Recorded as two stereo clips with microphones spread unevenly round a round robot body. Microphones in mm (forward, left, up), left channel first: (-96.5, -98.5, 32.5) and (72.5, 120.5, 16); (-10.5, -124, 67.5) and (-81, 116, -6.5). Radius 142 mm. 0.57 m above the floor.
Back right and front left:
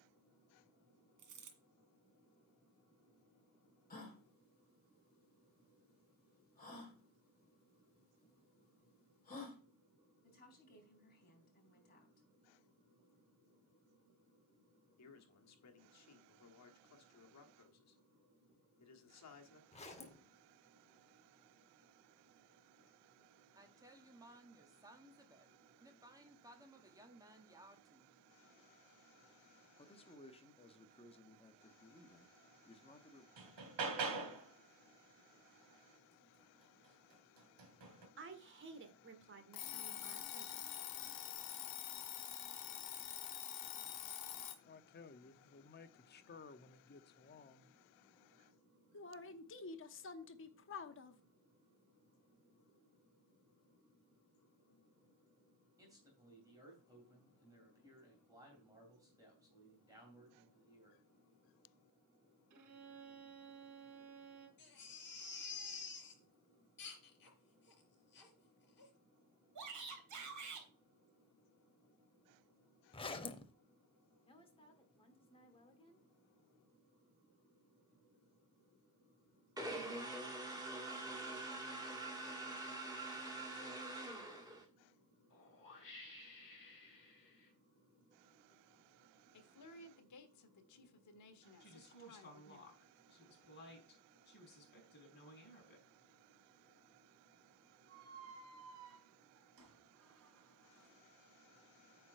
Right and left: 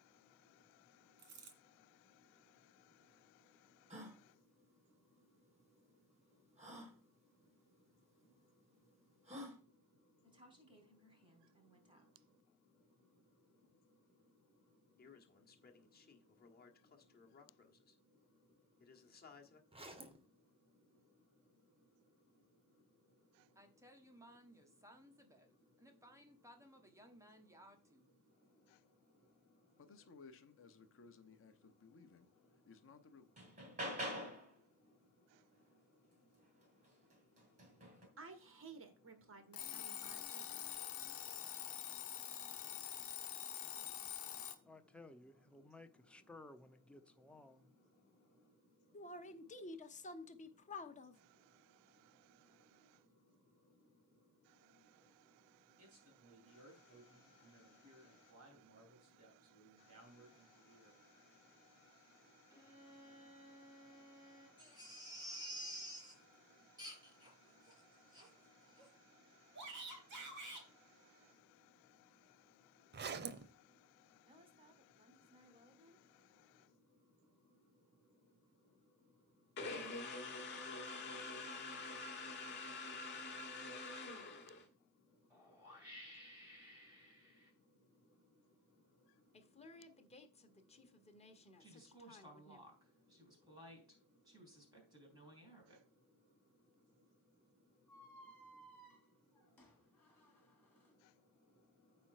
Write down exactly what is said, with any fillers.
Natasha gave him her hand and went out. Here is one spreading its sheet over a large cluster of rock roses. It is the size of a... I tell you, man, your son's a berry, and a fine fathom of a young man ye are too. But this relation, as it occurs in the act of believing, is not the real... I hate it, replied Miss Ellen. I tell you, it'll make it stir when it gets along. You are indeed a son to be proud of. Instantly the earth opened, and there appeared a flight of marble steps leading downward into the earth. What are you doing? Knowest thou that once is my relevant? A flurry at the gates of the chief of the nation at She discoursed on Locke. She was polite. She was suspected of knowing Arabic.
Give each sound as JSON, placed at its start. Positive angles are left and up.
{"t": 1.2, "sound": "a dropped coin", "azimuth_deg": 70, "distance_m": 1.9}
{"t": 3.9, "sound": "a gasp", "azimuth_deg": 170, "distance_m": 5.0}
{"t": 10.2, "sound": "a woman speaking", "azimuth_deg": 175, "distance_m": 4.0}
{"t": 15.0, "sound": "a man speaking", "azimuth_deg": -135, "distance_m": 1.6}
{"t": 19.7, "sound": "a zipper", "azimuth_deg": 165, "distance_m": 1.4}
{"t": 23.6, "sound": "a woman speaking", "azimuth_deg": 110, "distance_m": 1.3}
{"t": 29.8, "sound": "a man speaking", "azimuth_deg": -70, "distance_m": 1.0}
{"t": 33.4, "sound": "hammering", "azimuth_deg": 45, "distance_m": 2.0}
{"t": 38.2, "sound": "a woman speaking", "azimuth_deg": 95, "distance_m": 1.6}
{"t": 39.5, "sound": "an alarm clock", "azimuth_deg": -110, "distance_m": 1.1}
{"t": 44.6, "sound": "a man speaking", "azimuth_deg": -175, "distance_m": 0.8}
{"t": 48.9, "sound": "a man speaking", "azimuth_deg": -145, "distance_m": 1.0}
{"t": 55.8, "sound": "a man speaking", "azimuth_deg": 130, "distance_m": 3.0}
{"t": 62.5, "sound": "a violin", "azimuth_deg": 30, "distance_m": 4.5}
{"t": 64.6, "sound": "a baby crying", "azimuth_deg": 180, "distance_m": 4.5}
{"t": 69.5, "sound": "a shout", "azimuth_deg": 65, "distance_m": 3.0}
{"t": 72.9, "sound": "a zipper", "azimuth_deg": 160, "distance_m": 0.7}
{"t": 74.2, "sound": "a woman speaking", "azimuth_deg": 160, "distance_m": 1.9}
{"t": 79.6, "sound": "a blender", "azimuth_deg": -20, "distance_m": 1.8}
{"t": 85.3, "sound": "a whoosh", "azimuth_deg": -175, "distance_m": 4.5}
{"t": 89.3, "sound": "a woman speaking", "azimuth_deg": -145, "distance_m": 1.5}
{"t": 91.6, "sound": "a woman speaking", "azimuth_deg": 180, "distance_m": 5.0}
{"t": 97.9, "sound": "a squeak", "azimuth_deg": 10, "distance_m": 2.5}